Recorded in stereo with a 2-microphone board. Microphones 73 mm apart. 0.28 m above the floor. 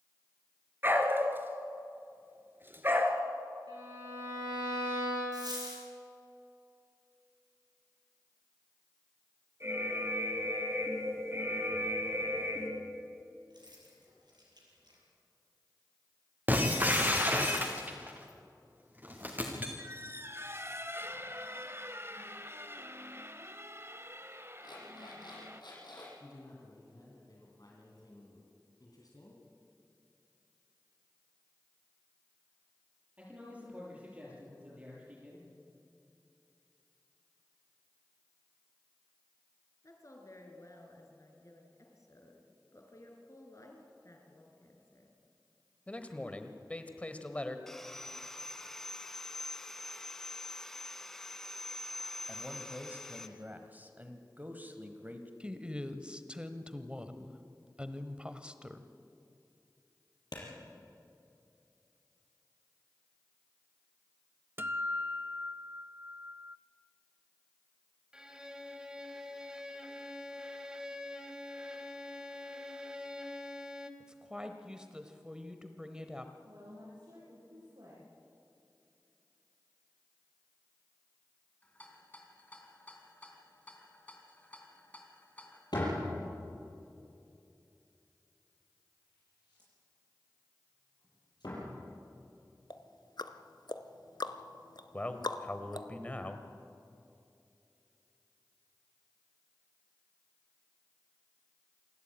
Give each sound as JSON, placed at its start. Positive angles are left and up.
{"t": 0.8, "sound": "a dog barking", "side_deg": -30, "distance_m": 1.5}
{"t": 3.7, "sound": "a violin", "side_deg": -85, "distance_m": 8.5}
{"t": 5.3, "sound": "a dropped coin", "side_deg": -75, "distance_m": 6.5}
{"t": 9.6, "sound": "an alarm", "side_deg": -35, "distance_m": 3.0}
{"t": 13.5, "sound": "keys jangling", "side_deg": -80, "distance_m": 5.0}
{"t": 16.5, "sound": "breaking glass", "side_deg": -25, "distance_m": 3.0}
{"t": 19.8, "sound": "a squeak", "side_deg": -35, "distance_m": 0.7}
{"t": 24.6, "sound": "an alarm clock", "side_deg": 80, "distance_m": 6.5}
{"t": 26.2, "sound": "a man speaking", "side_deg": 60, "distance_m": 3.0}
{"t": 33.2, "sound": "a man speaking", "side_deg": -20, "distance_m": 8.0}
{"t": 39.8, "sound": "a woman speaking", "side_deg": 45, "distance_m": 3.5}
{"t": 45.9, "sound": "a man speaking", "side_deg": 20, "distance_m": 1.2}
{"t": 47.7, "sound": "sawing", "side_deg": 5, "distance_m": 1.3}
{"t": 52.3, "sound": "a man speaking", "side_deg": -25, "distance_m": 1.5}
{"t": 55.4, "sound": "a woman speaking", "side_deg": -15, "distance_m": 1.0}
{"t": 60.3, "sound": "a clap", "side_deg": 70, "distance_m": 5.0}
{"t": 64.6, "sound": "a guitar", "side_deg": -30, "distance_m": 0.6}
{"t": 68.1, "sound": "a violin", "side_deg": -10, "distance_m": 1.0}
{"t": 74.0, "sound": "a woman speaking", "side_deg": -10, "distance_m": 1.0}
{"t": 76.4, "sound": "a woman speaking", "side_deg": -80, "distance_m": 9.0}
{"t": 81.6, "sound": "a rattle", "side_deg": 20, "distance_m": 2.5}
{"t": 85.7, "sound": "a door slam", "side_deg": 75, "distance_m": 7.5}
{"t": 92.7, "sound": "ticking", "side_deg": 75, "distance_m": 0.8}
{"t": 94.9, "sound": "a man speaking", "side_deg": 20, "distance_m": 1.4}